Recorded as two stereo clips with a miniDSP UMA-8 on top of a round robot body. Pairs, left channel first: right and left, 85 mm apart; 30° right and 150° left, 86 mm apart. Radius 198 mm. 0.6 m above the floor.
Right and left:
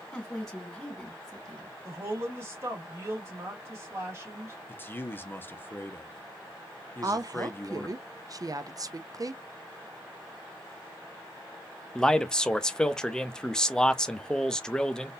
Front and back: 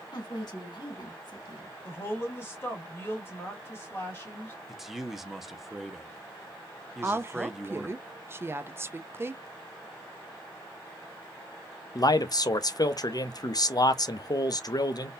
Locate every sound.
0.1 s a woman speaking: 10° right, 2 m
1.9 s a woman speaking: 30° left, 2 m
4.7 s a man speaking: 125° right, 1.0 m
7.0 s a woman speaking: 100° left, 0.6 m
11.9 s a man speaking: 10° right, 0.8 m